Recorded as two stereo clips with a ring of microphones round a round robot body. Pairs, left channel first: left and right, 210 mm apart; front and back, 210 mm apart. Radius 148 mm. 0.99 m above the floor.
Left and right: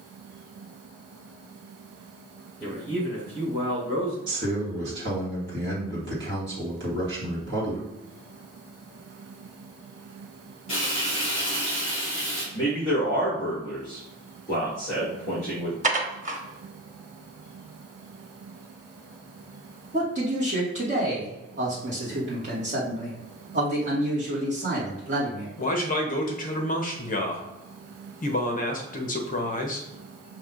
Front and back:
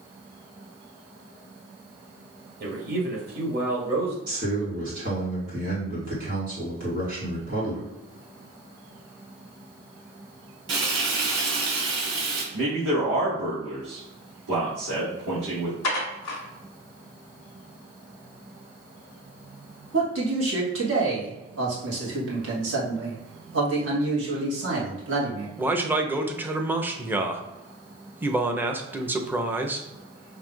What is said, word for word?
There were even a few wild roses. Selig was telling at the end of the Council of the Russian Republic. Maybe there are burglars, Blount said, pointing with... What did you ship today? Asked Missus Hoopington suddenly, of the unusually silent Vladimir. Why should I go to Chermashnya? Ivan asked in surprise.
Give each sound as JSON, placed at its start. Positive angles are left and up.
{"t": 2.6, "sound": "a man speaking", "azimuth_deg": 145, "distance_m": 2.0}
{"t": 4.3, "sound": "a man speaking", "azimuth_deg": -130, "distance_m": 1.6}
{"t": 10.7, "sound": "frying", "azimuth_deg": 160, "distance_m": 1.8}
{"t": 12.5, "sound": "a man speaking", "azimuth_deg": 170, "distance_m": 2.0}
{"t": 15.8, "sound": "dishes clattering", "azimuth_deg": -35, "distance_m": 1.1}
{"t": 19.9, "sound": "a man speaking", "azimuth_deg": -150, "distance_m": 1.4}
{"t": 25.6, "sound": "a man speaking", "azimuth_deg": 105, "distance_m": 0.7}